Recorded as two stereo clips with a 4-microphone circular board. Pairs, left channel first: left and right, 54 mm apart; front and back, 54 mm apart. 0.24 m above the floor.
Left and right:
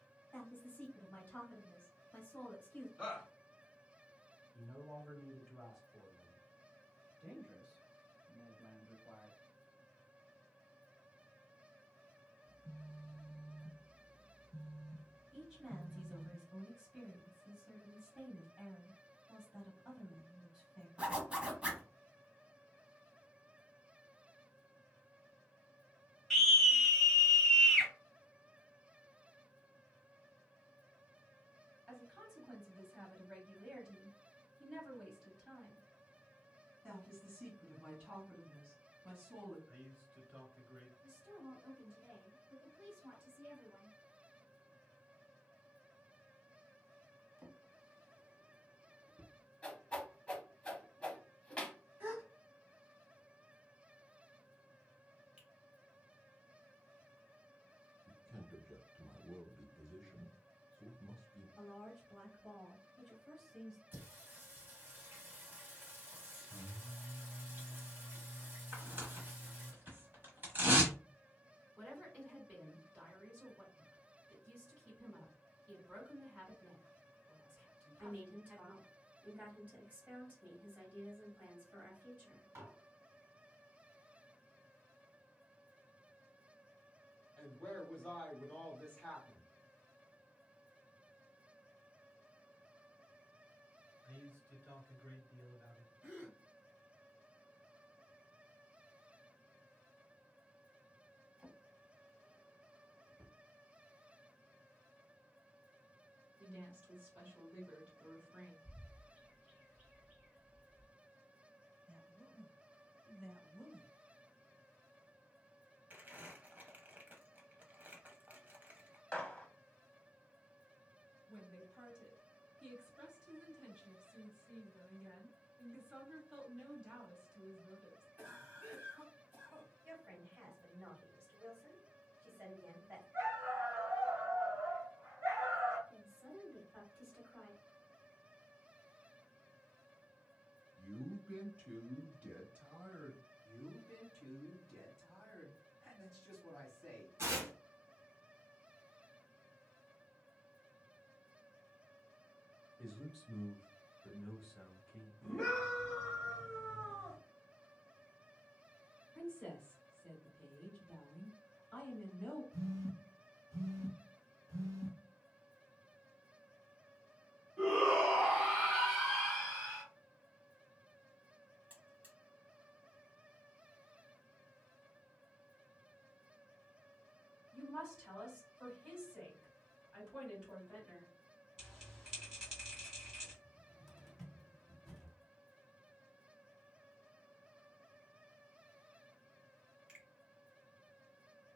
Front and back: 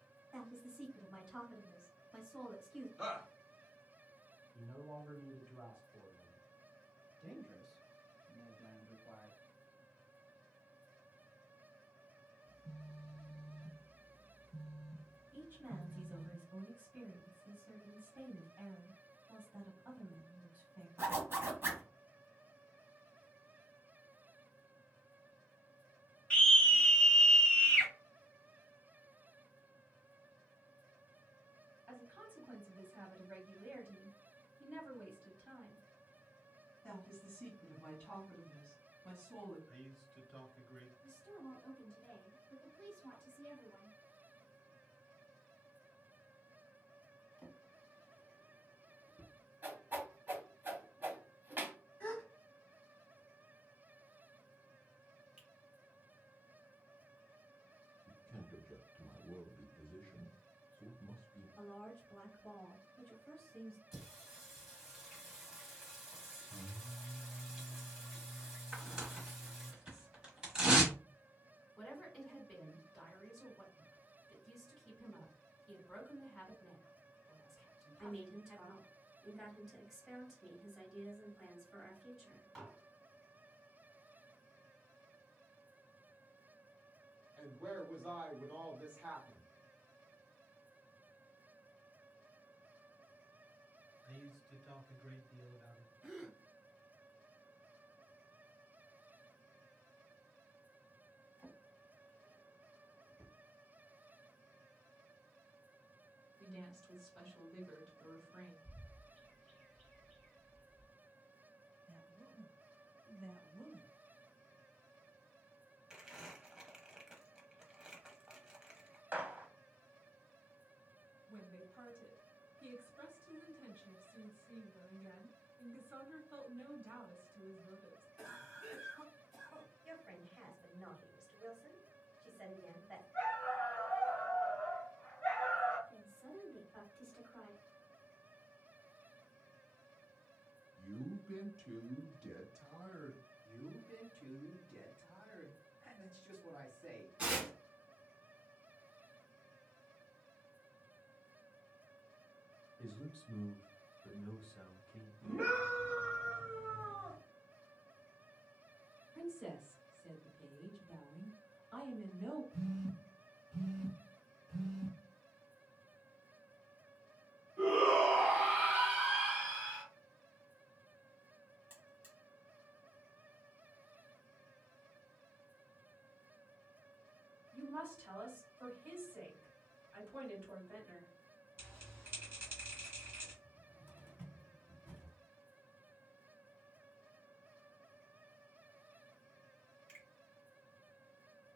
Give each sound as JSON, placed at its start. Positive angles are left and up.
{"t": 0.3, "sound": "a woman speaking", "azimuth_deg": 125, "distance_m": 1.2}
{"t": 3.0, "sound": "a shout", "azimuth_deg": -105, "distance_m": 1.6}
{"t": 4.5, "sound": "a man speaking", "azimuth_deg": -175, "distance_m": 1.3}
{"t": 7.2, "sound": "a man speaking", "azimuth_deg": -115, "distance_m": 0.9}
{"t": 12.4, "sound": "a phone buzzing", "azimuth_deg": -100, "distance_m": 1.3}
{"t": 15.3, "sound": "a woman speaking", "azimuth_deg": -160, "distance_m": 1.2}
{"t": 21.0, "sound": "a zipper", "azimuth_deg": -155, "distance_m": 0.7}
{"t": 26.3, "sound": "a scream", "azimuth_deg": 20, "distance_m": 0.9}
{"t": 31.9, "sound": "a woman speaking", "azimuth_deg": -160, "distance_m": 1.2}
{"t": 36.8, "sound": "a woman speaking", "azimuth_deg": -60, "distance_m": 1.7}
{"t": 39.7, "sound": "a man speaking", "azimuth_deg": -90, "distance_m": 1.1}
{"t": 41.0, "sound": "a woman speaking", "azimuth_deg": -40, "distance_m": 1.0}
{"t": 47.4, "sound": "a drawer", "azimuth_deg": -60, "distance_m": 0.6}
{"t": 49.6, "sound": "a whoosh", "azimuth_deg": 150, "distance_m": 0.6}
{"t": 52.0, "sound": "a gasp", "azimuth_deg": -50, "distance_m": 0.9}
{"t": 55.4, "sound": "a finger snap", "azimuth_deg": -130, "distance_m": 1.0}
{"t": 58.1, "sound": "a man speaking", "azimuth_deg": -15, "distance_m": 1.6}
{"t": 61.6, "sound": "a woman speaking", "azimuth_deg": -25, "distance_m": 1.0}
{"t": 63.9, "sound": "singing", "azimuth_deg": -100, "distance_m": 1.1}
{"t": 68.7, "sound": "tearing paper", "azimuth_deg": -115, "distance_m": 1.1}
{"t": 71.8, "sound": "a woman speaking", "azimuth_deg": -80, "distance_m": 1.5}
{"t": 78.0, "sound": "a woman speaking", "azimuth_deg": -100, "distance_m": 1.7}
{"t": 82.5, "sound": "dishes clattering", "azimuth_deg": -85, "distance_m": 1.1}
{"t": 87.4, "sound": "a woman speaking", "azimuth_deg": 145, "distance_m": 1.3}
{"t": 94.0, "sound": "a man speaking", "azimuth_deg": -110, "distance_m": 1.6}
{"t": 96.0, "sound": "a gasp", "azimuth_deg": -115, "distance_m": 1.7}
{"t": 101.4, "sound": "a drawer", "azimuth_deg": -20, "distance_m": 0.6}
{"t": 106.4, "sound": "a woman speaking", "azimuth_deg": -75, "distance_m": 1.4}
{"t": 108.6, "sound": "a bird", "azimuth_deg": -75, "distance_m": 1.4}
{"t": 111.9, "sound": "a woman speaking", "azimuth_deg": -160, "distance_m": 0.9}
{"t": 115.9, "sound": "crumpling", "azimuth_deg": -105, "distance_m": 0.6}
{"t": 119.1, "sound": "a gunshot", "azimuth_deg": 145, "distance_m": 0.6}
{"t": 121.3, "sound": "a woman speaking", "azimuth_deg": -155, "distance_m": 1.1}
{"t": 128.2, "sound": "a cough", "azimuth_deg": -95, "distance_m": 1.8}
{"t": 129.8, "sound": "a woman speaking", "azimuth_deg": -115, "distance_m": 1.9}
{"t": 133.1, "sound": "a dog barking", "azimuth_deg": -55, "distance_m": 0.9}
{"t": 135.9, "sound": "a woman speaking", "azimuth_deg": -35, "distance_m": 1.6}
{"t": 140.8, "sound": "a man speaking", "azimuth_deg": -115, "distance_m": 1.1}
{"t": 143.4, "sound": "a man speaking", "azimuth_deg": 170, "distance_m": 1.7}
{"t": 147.2, "sound": "tearing paper", "azimuth_deg": -115, "distance_m": 0.8}
{"t": 152.8, "sound": "a man speaking", "azimuth_deg": 0, "distance_m": 1.0}
{"t": 155.2, "sound": "a scream", "azimuth_deg": 170, "distance_m": 1.4}
{"t": 159.2, "sound": "a woman speaking", "azimuth_deg": 125, "distance_m": 1.0}
{"t": 162.5, "sound": "a phone buzzing", "azimuth_deg": -95, "distance_m": 0.9}
{"t": 167.6, "sound": "a shout", "azimuth_deg": -155, "distance_m": 1.4}
{"t": 171.7, "sound": "a buzzer", "azimuth_deg": -135, "distance_m": 0.9}
{"t": 177.5, "sound": "a woman speaking", "azimuth_deg": -155, "distance_m": 1.8}
{"t": 181.6, "sound": "a bell", "azimuth_deg": -165, "distance_m": 2.0}
{"t": 183.4, "sound": "a cupboard door", "azimuth_deg": 170, "distance_m": 0.9}
{"t": 189.9, "sound": "a finger snap", "azimuth_deg": -35, "distance_m": 1.4}